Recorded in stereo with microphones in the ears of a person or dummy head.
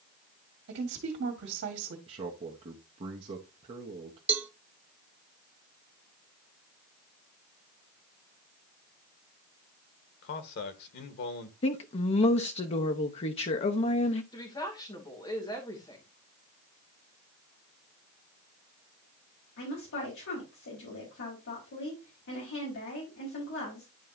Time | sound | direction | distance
0.7 | a woman speaking | 65° right (ahead or behind) | 1.9 m
2.1 | a man speaking | 35° right (ahead or behind) | 1.1 m
4.3 | a cowbell | 15° right (ahead or behind) | 0.6 m
10.2 | a man speaking | 50° left (ahead or behind) | 1.2 m
11.6 | a woman speaking | 25° left (ahead or behind) | 0.7 m
14.3 | a woman speaking | 20° left (ahead or behind) | 2.5 m
19.6 | a woman speaking | 65° left (ahead or behind) | 4.5 m